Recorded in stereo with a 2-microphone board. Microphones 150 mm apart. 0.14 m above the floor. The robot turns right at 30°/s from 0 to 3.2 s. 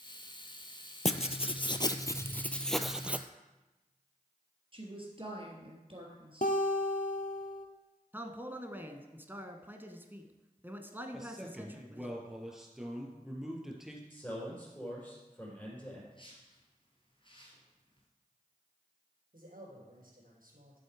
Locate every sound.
1.1 s writing: 125° left, 0.6 m; by 3.3 s 170° right, 0.6 m
4.7 s a woman speaking: 35° right (ahead or behind), 3 m
6.4 s a guitar: 65° left (ahead or behind), 1.2 m
8.1 s a man speaking: 15° right (ahead or behind), 1.1 m
11.1 s a man speaking: 5° right (ahead or behind), 2 m
14.1 s a man speaking: 10° left (ahead or behind), 5 m
16.1 s a whoosh: 35° left (ahead or behind), 2.5 m
19.3 s a man speaking: 75° right (ahead or behind), 4 m